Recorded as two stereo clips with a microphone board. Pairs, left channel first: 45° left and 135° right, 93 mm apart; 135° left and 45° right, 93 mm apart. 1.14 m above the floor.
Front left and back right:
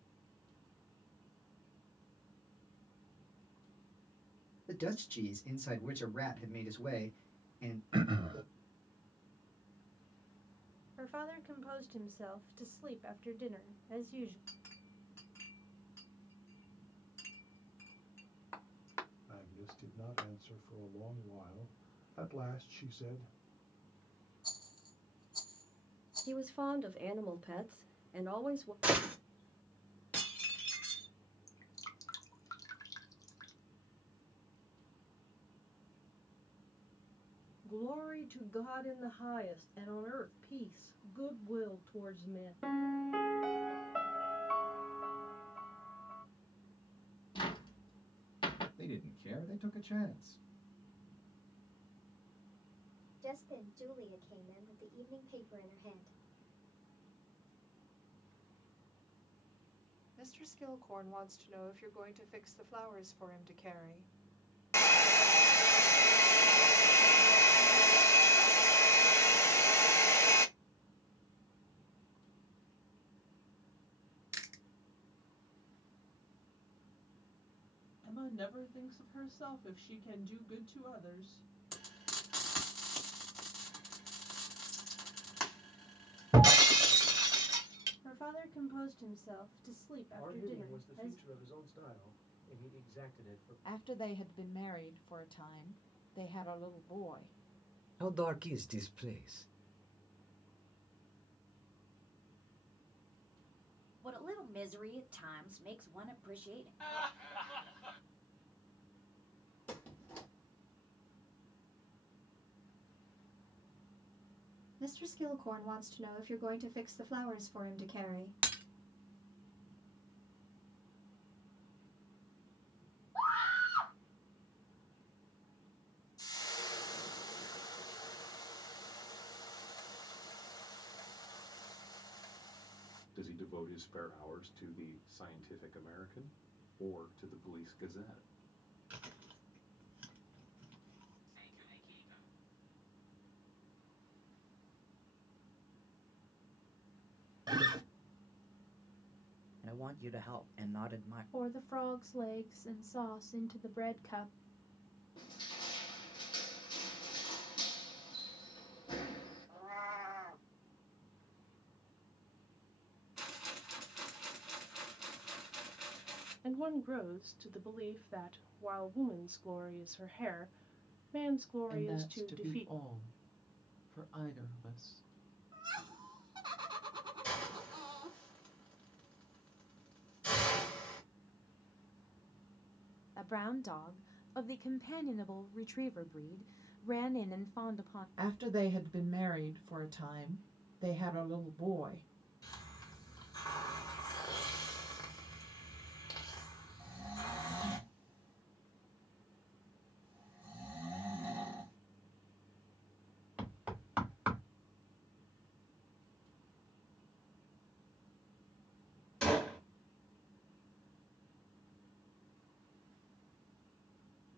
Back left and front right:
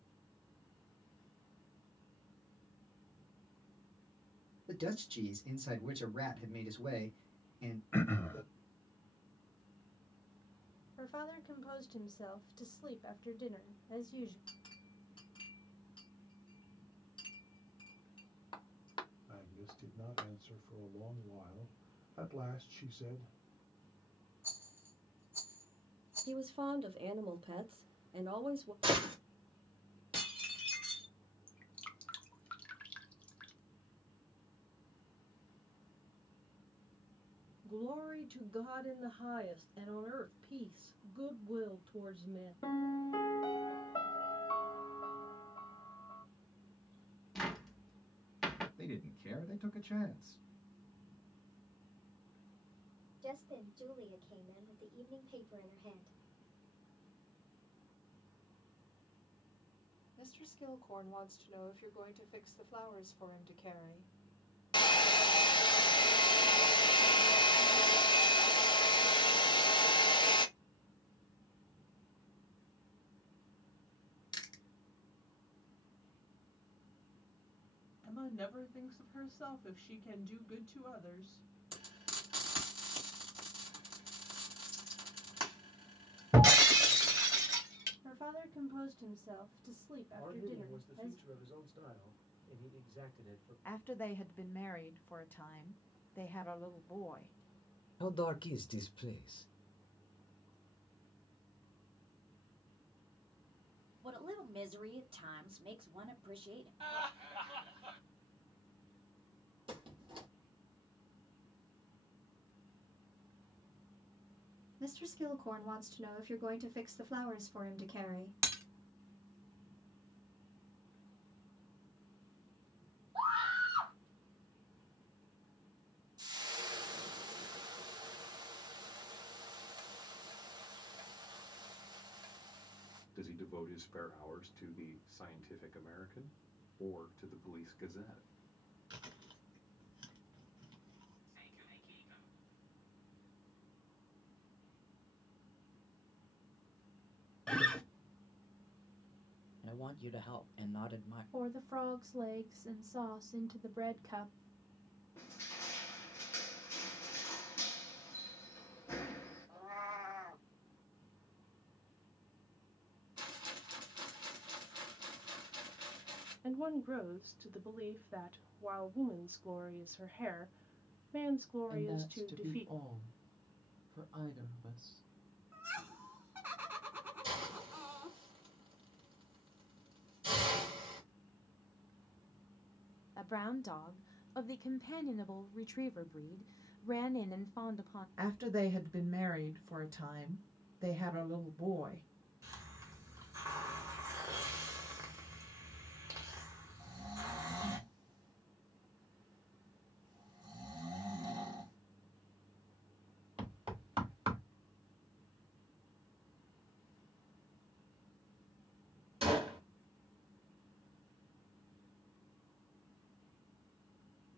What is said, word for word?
The Dutch cheese inside which a rat had made his way, and her father composed himself to sleep after dinner, as usual. Agnes did not answer for a long while. At last she said, he was fond of animal pets, and always was. Glory to God in the highest, and on earth peace, goodwill towards men. They didn't care. They took a chance. Just then Julia came in with the evening paper in her hand. Mister Skillcorn wants to know if you're going to fix the flowers for him to carry. Emma never thinks of herself if she can do good to others. Her father composed himself to sleep after Our dinner. Was the feature of his own style, and he exacted it for... After they had been married for a time, they had a little boy. How dark is this place? What a little misery at times makes one appreciate it. Mister Skillcorn wants to know if you're going to fix the flowers for him to carry. Does he devote his spare hours to the Scientific American or to the Police Gazette? I want you to help and not admire. Pour the frog's legs and sauce into the bread cup. And one grows to the belief that, while woman's glory is her hair, man's glory and is to, to defeat all for either of us. A brown dog of the companionable retriever breed ran in and fawned upon. After they had been married for a time, they had a little boy.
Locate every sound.
4.7 s a man speaking: 25° right, 1.9 m
7.9 s throat clearing: 160° right, 0.6 m
11.0 s a woman speaking: 160° left, 0.8 m
14.5 s a clink: 105° left, 1.0 m
19.3 s a man speaking: 25° right, 1.5 m
24.4 s a rattle: 15° left, 1.1 m
26.3 s a woman speaking: 60° right, 0.8 m
28.8 s a gunshot: 60° right, 1.1 m
30.1 s dishes clattering: 30° right, 1.8 m
31.5 s dripping: 65° left, 0.5 m
37.6 s a woman speaking: 25° right, 0.8 m
42.6 s a piano: 135° left, 0.6 m
47.4 s a cupboard door: 45° left, 1.2 m
48.8 s a man speaking: 55° left, 1.7 m
53.2 s a woman speaking: 80° right, 1.5 m
60.2 s a woman speaking: 140° left, 0.9 m
64.7 s a hair dryer: 105° left, 0.5 m
74.3 s chewing: 165° left, 0.6 m
78.0 s a woman speaking: 65° left, 1.4 m
81.7 s frying: 40° right, 1.9 m
86.3 s breaking glass: 90° right, 1.4 m
88.0 s a woman speaking: 5° right, 1.2 m
90.2 s a man speaking: 30° right, 1.9 m
93.7 s a woman speaking: 65° left, 0.8 m
98.0 s a man speaking: 145° left, 0.7 m
104.0 s a woman speaking: 60° right, 1.3 m
106.8 s laughter: 35° right, 1.8 m
109.7 s a squeak: 25° right, 1.6 m
114.8 s a woman speaking: 90° right, 1.7 m
118.4 s breaking glass: 75° right, 1.1 m
123.2 s a scream: 25° right, 1.7 m
126.2 s frying: 5° right, 0.6 m
133.2 s a man speaking: 80° left, 0.9 m
138.9 s chewing: 70° right, 1.8 m
141.3 s whispering: 100° right, 0.7 m
147.5 s a guitar: 150° right, 0.5 m
149.6 s a man speaking: 165° left, 0.6 m
151.3 s a woman speaking: 5° right, 0.9 m
155.2 s crushing: 70° left, 0.9 m
159.5 s a cat meowing: 85° right, 1.3 m
163.2 s a rattle: 50° right, 1.6 m
166.4 s a woman speaking: 85° right, 0.6 m
171.7 s a woman speaking: 40° right, 0.8 m
175.5 s laughter: 110° right, 1.2 m
177.2 s a hiss: 30° right, 1.9 m
183.2 s a woman speaking: 90° left, 0.6 m
188.2 s a woman speaking: 95° right, 1.7 m
192.4 s a hiss: 5° left, 1.3 m
196.8 s snoring: 65° right, 1.6 m
203.4 s knocking: 60° right, 1.6 m
209.2 s a gunshot: 35° right, 1.7 m